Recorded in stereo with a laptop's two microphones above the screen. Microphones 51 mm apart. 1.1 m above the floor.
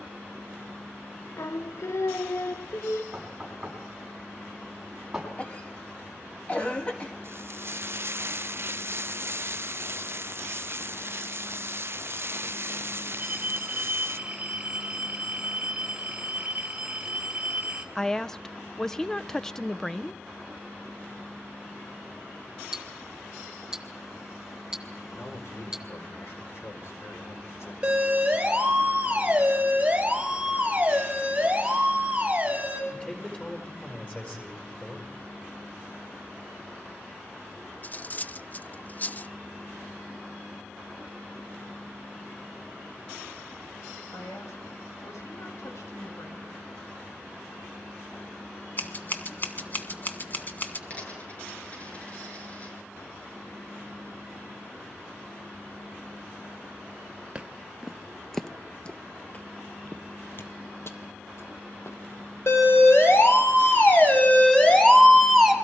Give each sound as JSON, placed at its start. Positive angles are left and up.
{"t": 1.4, "sound": "singing", "side_deg": 65, "distance_m": 0.6}
{"t": 3.1, "sound": "knocking", "side_deg": -5, "distance_m": 7.5}
{"t": 5.4, "sound": "a cough", "side_deg": 25, "distance_m": 1.6}
{"t": 7.2, "sound": "frying", "side_deg": -50, "distance_m": 0.6}
{"t": 13.2, "sound": "a phone ringing", "side_deg": -20, "distance_m": 3.0}
{"t": 17.9, "sound": "a woman speaking", "side_deg": 10, "distance_m": 0.6}
{"t": 22.7, "sound": "ticking", "side_deg": -5, "distance_m": 2.0}
{"t": 25.1, "sound": "a man speaking", "side_deg": 65, "distance_m": 4.5}
{"t": 27.8, "sound": "a siren", "side_deg": -25, "distance_m": 4.5}
{"t": 32.9, "sound": "a man speaking", "side_deg": 25, "distance_m": 5.0}
{"t": 37.8, "sound": "cutlery clinking", "side_deg": 30, "distance_m": 0.5}
{"t": 44.1, "sound": "a woman speaking", "side_deg": 70, "distance_m": 5.0}
{"t": 48.8, "sound": "scissors", "side_deg": 35, "distance_m": 1.4}
{"t": 50.9, "sound": "a dropped coin", "side_deg": 30, "distance_m": 8.0}
{"t": 57.4, "sound": "footsteps", "side_deg": -20, "distance_m": 1.1}
{"t": 62.5, "sound": "a siren", "side_deg": 60, "distance_m": 3.0}